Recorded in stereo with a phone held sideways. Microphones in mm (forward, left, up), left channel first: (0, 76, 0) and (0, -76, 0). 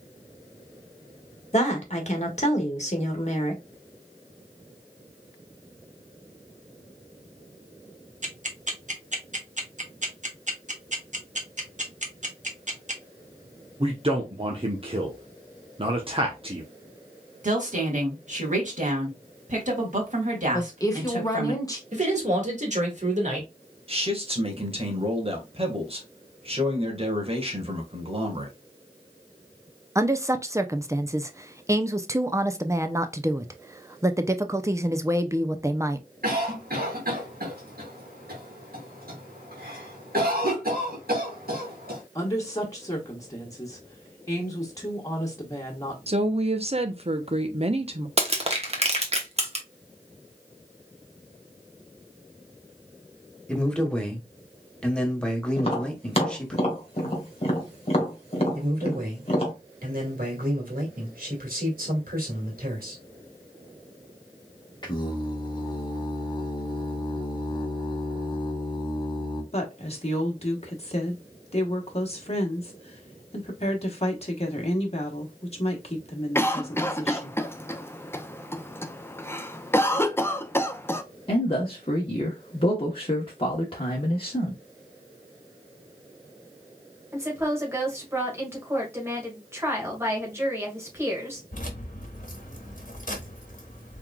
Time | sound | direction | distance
1.5 | a woman speaking | 50° left (ahead or behind) | 1.5 m
8.2 | ticking | 55° right (ahead or behind) | 1.0 m
13.8 | a man speaking | 35° right (ahead or behind) | 1.0 m
17.4 | a woman speaking | 55° right (ahead or behind) | 2.0 m
20.5 | a woman speaking | 25° left (ahead or behind) | 1.4 m
21.9 | a man speaking | 50° right (ahead or behind) | 2 m
23.9 | a man speaking | 40° right (ahead or behind) | 1.6 m
29.9 | a woman speaking | 20° right (ahead or behind) | 0.6 m
36.2 | a cough | 85° right | 2.0 m
42.1 | a woman speaking | 20° left (ahead or behind) | 1.3 m
46.1 | a woman speaking | 40° right (ahead or behind) | 0.8 m
48.2 | crushing | 45° right (ahead or behind) | 1.1 m
53.5 | a man speaking | 5° left (ahead or behind) | 1.3 m
55.6 | tapping | 40° left (ahead or behind) | 1.9 m
58.5 | a man speaking | 70° right (ahead or behind) | 2 m
64.8 | singing | 30° left (ahead or behind) | 1.5 m
69.5 | a woman speaking | 45° left (ahead or behind) | 1.2 m
76.3 | a cough | 15° left (ahead or behind) | 0.8 m
81.3 | a man speaking | 35° left (ahead or behind) | 1.1 m
87.1 | a woman speaking | 15° right (ahead or behind) | 1.9 m
91.5 | keys jangling | 60° left (ahead or behind) | 1.2 m